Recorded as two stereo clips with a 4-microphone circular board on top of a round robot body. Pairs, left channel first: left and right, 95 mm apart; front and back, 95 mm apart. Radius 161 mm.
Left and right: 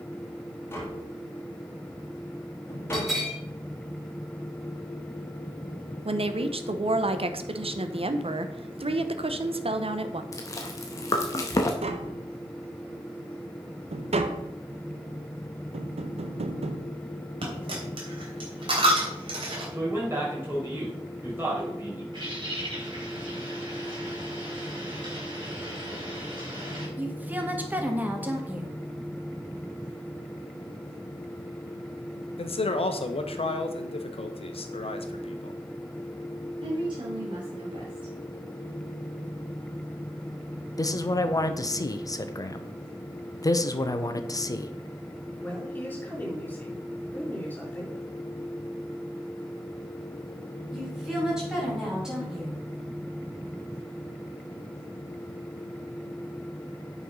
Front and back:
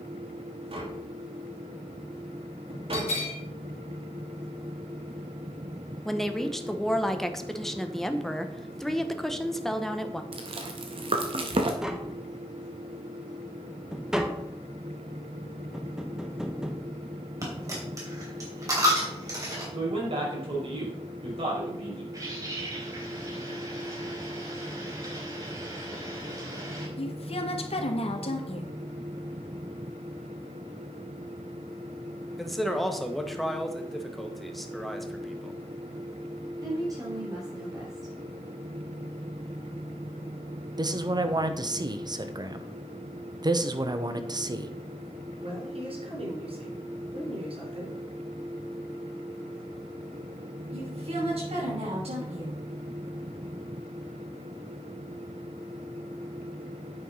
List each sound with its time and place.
0.7 s tapping: 155° left, 2.5 m
2.9 s a bell: straight ahead, 2.5 m
6.0 s a woman speaking: 85° right, 1.1 m
10.3 s chewing: 150° left, 0.7 m
11.8 s tapping: 95° right, 0.7 m
17.4 s a dropped coin: 125° right, 3 m
19.7 s a man speaking: 155° right, 5.5 m
22.1 s a bird: 130° right, 4.5 m
27.0 s a woman speaking: 15° right, 1.6 m
32.4 s a man speaking: 90° left, 1.4 m
36.6 s a woman speaking: 125° right, 2.0 m
40.8 s a man speaking: 140° left, 1.0 m
45.4 s a woman speaking: 165° left, 4.5 m
50.7 s a woman speaking: 175° right, 5.5 m